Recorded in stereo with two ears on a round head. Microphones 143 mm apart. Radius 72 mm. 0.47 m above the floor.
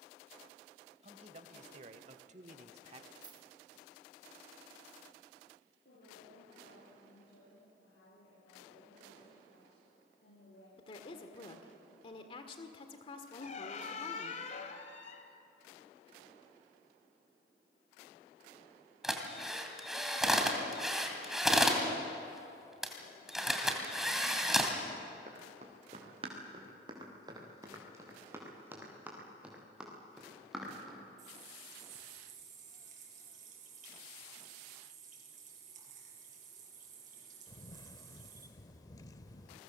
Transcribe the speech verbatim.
Humpty Dumpty's theory of two meetings packed. But there is a brook, and it actually cuts across one corner of the pond.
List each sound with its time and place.
1.0 s a man speaking: 45° right (ahead or behind), 2 m; by 3.1 s 35° right (ahead or behind), 0.8 m
3.2 s keys jangling: 30° right (ahead or behind), 4.5 m
5.8 s a woman speaking: 85° left, 9 m
10.8 s a woman speaking: 35° left (ahead or behind), 1.7 m
13.4 s a squeak: 50° left (ahead or behind), 2.0 m
19.0 s a drill: 5° right (ahead or behind), 2.5 m
25.3 s running footsteps: 45° right (ahead or behind), 4.5 m; by 31.0 s centre (ahead or behind), 7 m
31.2 s a running tap: 50° right (ahead or behind), 6.5 m
37.5 s a camera shutter: 25° left (ahead or behind), 0.6 m